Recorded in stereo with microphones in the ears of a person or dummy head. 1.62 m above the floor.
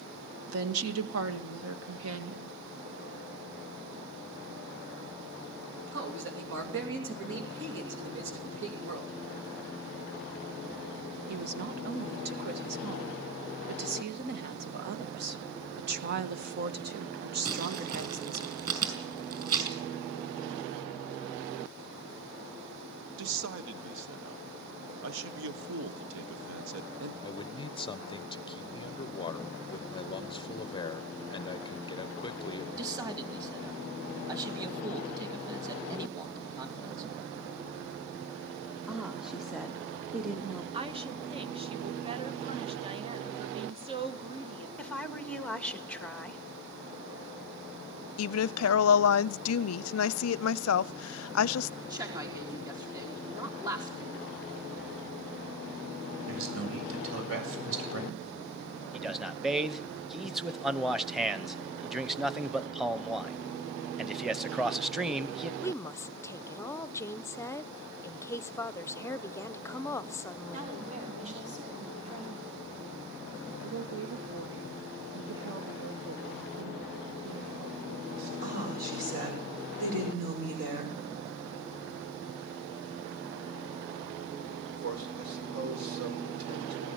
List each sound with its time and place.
0.5 s a woman speaking: 85° right, 2.0 m
5.8 s a man speaking: 70° right (ahead or behind), 2.5 m
11.3 s a woman speaking: 55° right (ahead or behind), 1.4 m
17.4 s crumpling: 20° right (ahead or behind), 5.5 m
23.2 s a man speaking: 75° right (ahead or behind), 1.2 m
27.2 s a man speaking: 25° left (ahead or behind), 0.9 m
32.8 s a man speaking: 20° right (ahead or behind), 2.5 m
38.9 s a woman speaking: 5° right (ahead or behind), 0.8 m
40.7 s a woman speaking: 25° right (ahead or behind), 1.2 m
44.8 s a woman speaking: 5° left (ahead or behind), 1.7 m
48.2 s a woman speaking: 90° left, 0.5 m
51.8 s a woman speaking: 20° right (ahead or behind), 4.5 m
56.3 s a man speaking: 70° right (ahead or behind), 8 m
58.9 s a man speaking: centre (ahead or behind), 1.0 m
65.6 s a woman speaking: 20° left (ahead or behind), 0.6 m
70.5 s a woman speaking: 40° right (ahead or behind), 5 m
73.5 s a woman speaking: 70° right (ahead or behind), 2.5 m
78.4 s a woman speaking: 50° right (ahead or behind), 6 m
84.8 s a man speaking: 85° right, 6 m